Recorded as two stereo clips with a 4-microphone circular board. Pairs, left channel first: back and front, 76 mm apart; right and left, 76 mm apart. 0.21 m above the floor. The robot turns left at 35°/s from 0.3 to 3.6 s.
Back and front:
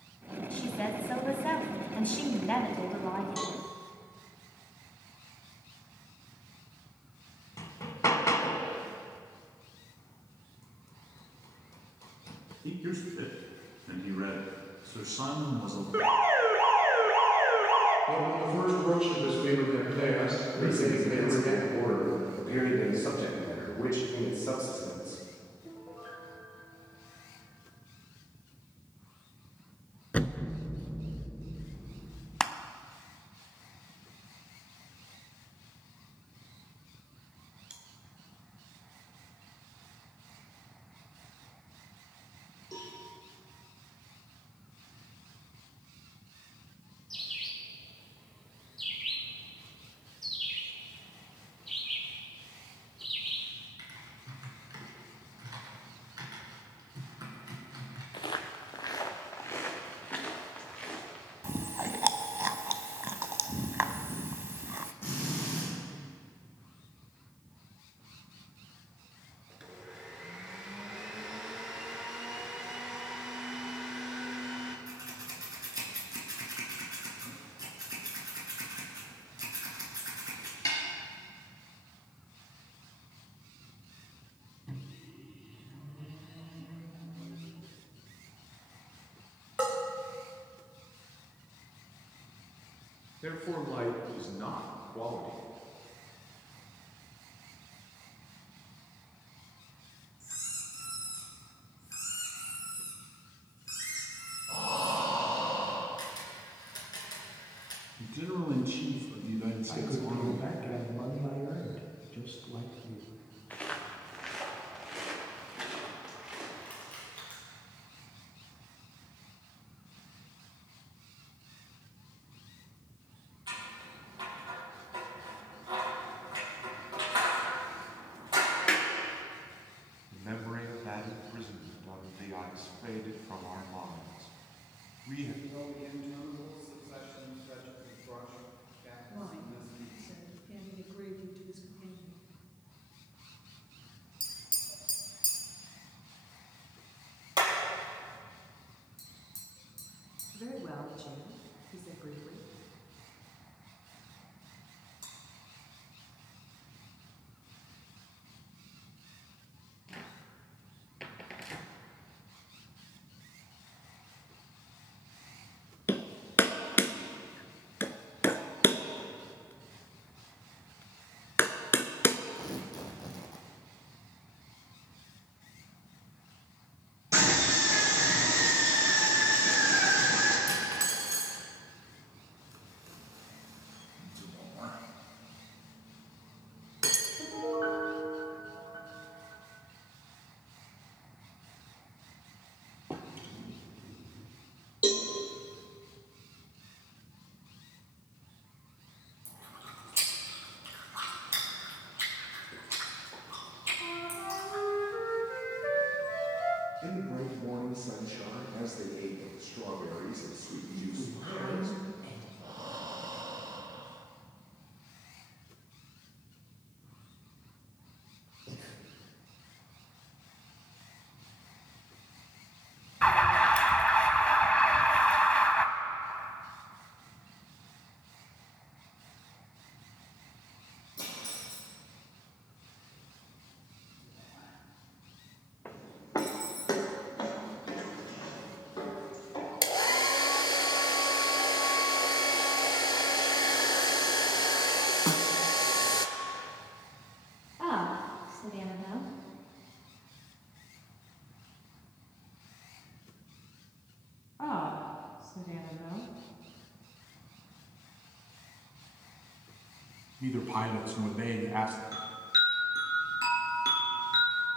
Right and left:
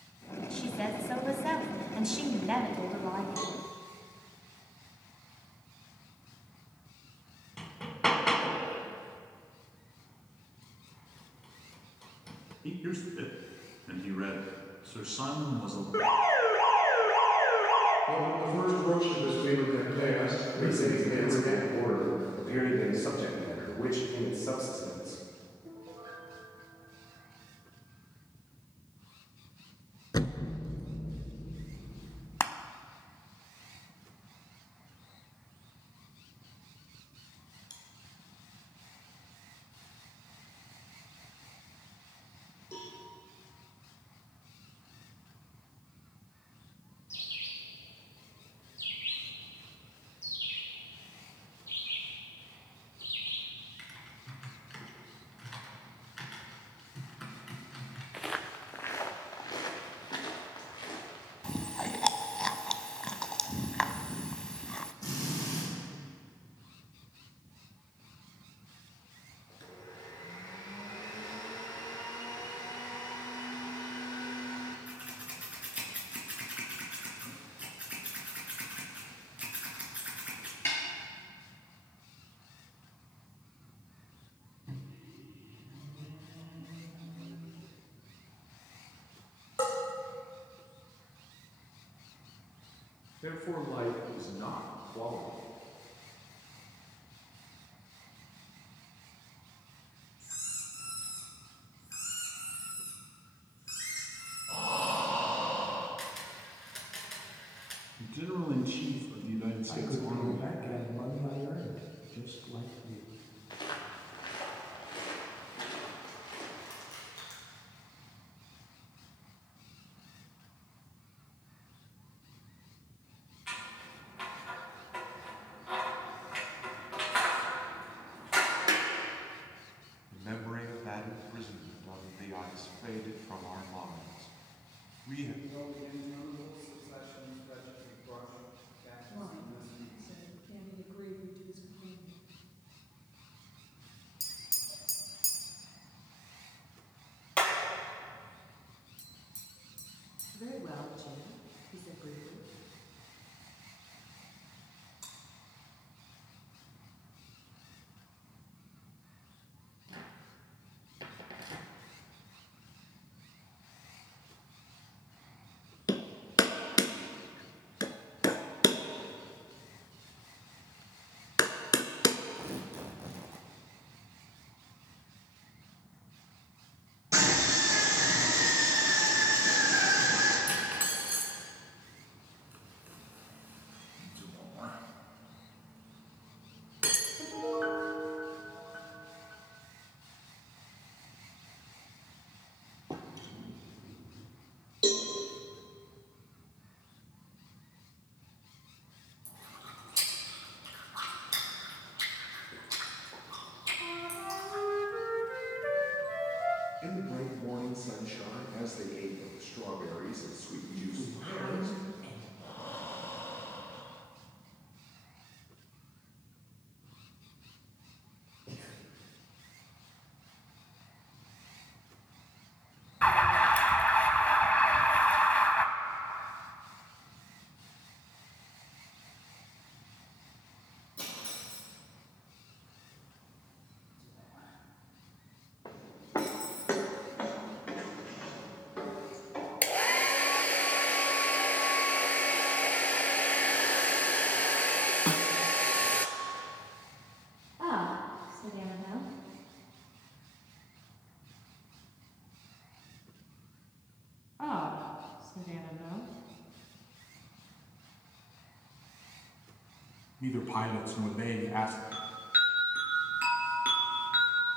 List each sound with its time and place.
0.5 s a woman speaking: 145° right, 1.4 m; by 3.5 s 105° left, 1.4 m
3.4 s a cowbell: 95° right, 1.2 m; by 3.6 s 100° right, 1.2 m
7.6 s hammering: 170° right, 0.8 m
12.6 s a man speaking: 15° left, 2.5 m
15.9 s an alarm: 50° right, 1.5 m
18.1 s a man speaking: 80° right, 5.5 m
20.5 s a man speaking: 135° right, 6.5 m
25.6 s a piano: 85° left, 5 m
30.1 s an explosion: 110° right, 0.6 m
32.4 s crushing: 105° right, 0.5 m
37.7 s chewing: 75° right, 1.8 m
42.7 s a cowbell: 145° right, 4 m
47.1 s a bird: 95° right, 1.8 m
53.8 s typing on a keyboard: straight ahead, 3 m
58.1 s footsteps: 175° left, 1.3 m; by 61.3 s 100° right, 4 m
61.4 s chewing: 15° right, 0.5 m
65.0 s a drill: 120° right, 6 m
69.5 s a blender: 80° right, 2 m
74.9 s scissors: 25° left, 2.5 m
80.7 s a snare drum: 145° right, 3.5 m
84.7 s a microwave: 85° left, 1.1 m
89.6 s a bell: 75° right, 4 m
93.2 s a man speaking: 110° right, 3.5 m
100.2 s a squeak: 135° right, 3 m
104.5 s breathing: 160° right, 3 m
106.0 s a camera shutter: 175° right, 3 m
108.0 s a man speaking: 45° left, 2 m
109.7 s a man speaking: 120° right, 1.7 m
113.5 s footsteps: 110° right, 2 m; by 116.5 s 80° right, 6.5 m
116.6 s crushing: 110° right, 5 m
123.5 s scissors: 10° left, 5 m
128.7 s a clap: 105° left, 2 m
130.1 s a man speaking: 30° right, 1.6 m
135.4 s a man speaking: 70° right, 4.5 m
139.1 s a woman speaking: 90° right, 4 m
144.2 s tapping: straight behind, 2.5 m
147.4 s hammering: 15° right, 4.5 m
149.0 s tapping: 100° left, 2.5 m
150.3 s a woman speaking: 105° right, 2 m
155.0 s chewing: 10° left, 5.5 m
159.9 s a cupboard door: 95° left, 1.4 m
165.9 s hammering: 120° right, 0.6 m
172.3 s tearing paper: 150° left, 1.9 m
177.1 s a scream: 45° left, 5 m
180.5 s cutlery clinking: 30° left, 1.2 m
187.2 s a piano: 20° left, 4 m
192.9 s a drawer: 65° left, 1.7 m
194.8 s a cowbell: 70° left, 3 m
199.2 s chewing: 55° left, 4 m
203.8 s a flute: 175° right, 1.8 m
206.8 s a man speaking: straight ahead, 3 m
210.7 s a woman speaking: 150° right, 6 m
212.4 s breathing: 30° right, 0.6 m
218.5 s breathing: 30° left, 3.5 m
223.0 s an alarm: 130° right, 0.7 m
231.0 s cutlery clinking: 160° right, 5 m
235.7 s footsteps: 115° right, 1.4 m; by 239.5 s 165° right, 6.5 m
239.6 s a hair dryer: 160° right, 0.6 m
245.1 s a snare drum: 155° right, 0.7 m
247.6 s a woman speaking: 95° left, 4.5 m
254.4 s a woman speaking: 175° right, 1.5 m
260.2 s a man speaking: 50° right, 1.8 m
261.9 s a chime: 30° left, 3 m